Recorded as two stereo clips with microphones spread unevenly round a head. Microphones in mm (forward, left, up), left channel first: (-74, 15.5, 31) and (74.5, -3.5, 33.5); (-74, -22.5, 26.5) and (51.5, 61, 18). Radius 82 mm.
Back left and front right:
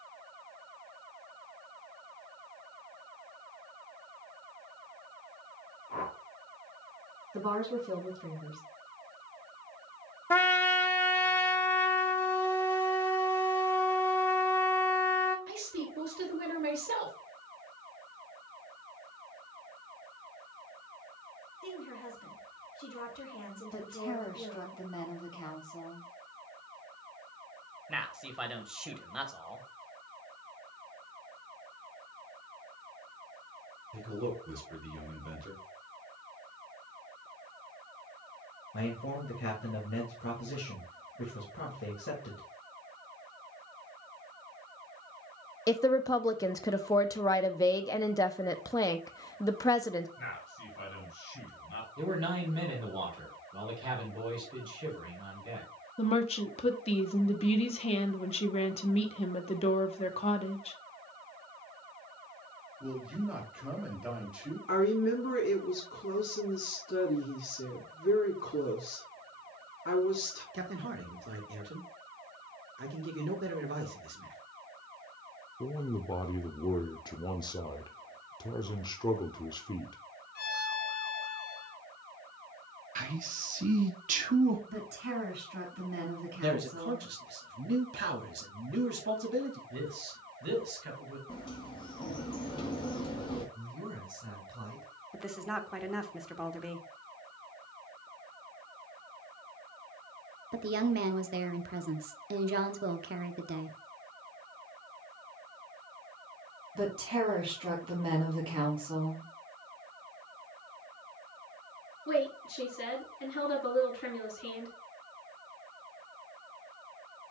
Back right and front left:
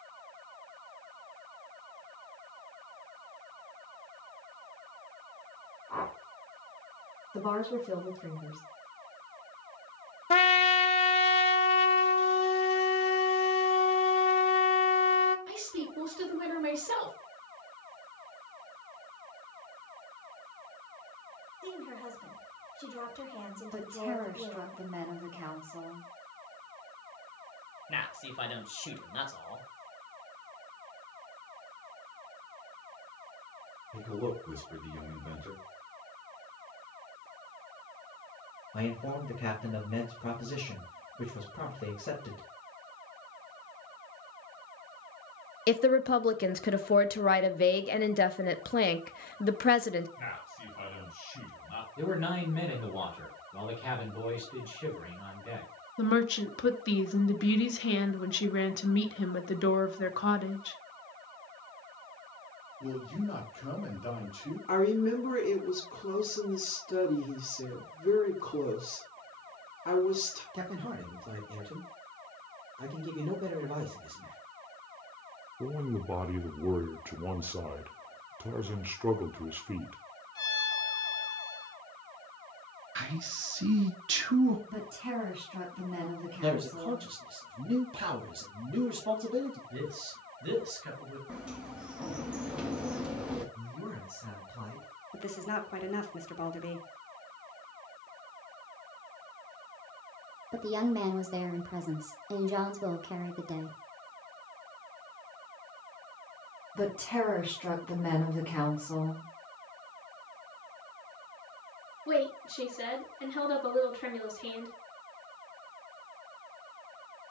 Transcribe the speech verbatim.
The bars were filled with drinkers. I sleep most of the winter myself. Seeing her husband, she dropped her hands into the floor. Terror struck the men of the council. Now, see if I don't shoot him, that's all. Take a look, whispered the young inventor. I informed the captain of Ned's proposition, which was promptly accepted. If the Republicans could afford to write a vague and indefinite plank, the president... Now, see if I don't shoot him up. There were nine men in the water, while the cabin boy stood shivering on deck. The merchant put these into Beauty's hand when she ran to meet him at the door of their cottage. Will you not come and dine too? I remember it was close in the study, he said. Very close. I was... T Captain Harding, replied Ayrton. I can give you no better advice in this matter. Throwing the body of the warrior to one side, Tarzan struggled to his feet. I see two... But terror struck the men of the council. There is a consciousness of new powers and new responsibility. This, this, coupled with... Well, you're in a sad plight. But this is not quite enough, Mister Balderby. But the young man was there in presence, and Jean's will carried the day. But terror struck the men of the council. Wait, she said, and held up a little tremulous hand.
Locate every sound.
5.9 s a whoosh: 135° left, 2.0 m
7.3 s a woman speaking: 75° right, 3.5 m
10.3 s a trumpet: 115° right, 0.6 m
15.5 s a woman speaking: 15° left, 2.5 m
21.6 s a woman speaking: 140° left, 3 m
23.7 s a woman speaking: 110° left, 2.5 m
27.9 s a man speaking: 95° right, 1.6 m
33.9 s a man speaking: 45° right, 3.5 m
38.7 s a man speaking: 175° left, 2 m
45.7 s a woman speaking: 120° right, 0.6 m
50.2 s a man speaking: 170° right, 4.5 m
52.0 s a man speaking: 70° right, 4 m
56.0 s a woman speaking: 135° right, 0.9 m
62.8 s a man speaking: 90° right, 3 m
64.7 s a woman speaking: straight behind, 3 m
70.5 s a man speaking: 25° right, 1.6 m
75.6 s a man speaking: 110° left, 0.7 m
80.3 s a violin: 150° left, 2 m
83.0 s a man speaking: 30° left, 0.9 m
84.7 s a woman speaking: 20° right, 4.5 m
86.4 s a man speaking: 25° right, 2.5 m
89.7 s a man speaking: 10° left, 3 m
91.3 s a sliding door: 120° left, 1.1 m
93.5 s a man speaking: 70° right, 5 m
95.1 s a woman speaking: 95° right, 1.2 m
100.5 s a woman speaking: 35° right, 0.8 m
106.8 s a woman speaking: 65° right, 3.5 m
112.1 s a woman speaking: 170° right, 3.5 m